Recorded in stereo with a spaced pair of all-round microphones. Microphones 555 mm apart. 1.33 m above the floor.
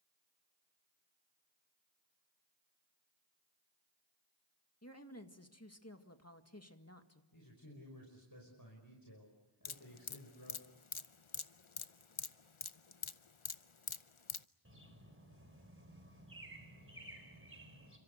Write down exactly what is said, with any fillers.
Your Eminence is too skillful a politician not to. These are too numerous to specify in detail as they extend throughout.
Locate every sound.
4.8 s a woman speaking: 30° left (ahead or behind), 2.0 m
7.3 s a man speaking: 40° left (ahead or behind), 5.5 m
9.7 s dripping: 65° left (ahead or behind), 0.8 m
14.7 s a bird: 25° right (ahead or behind), 5 m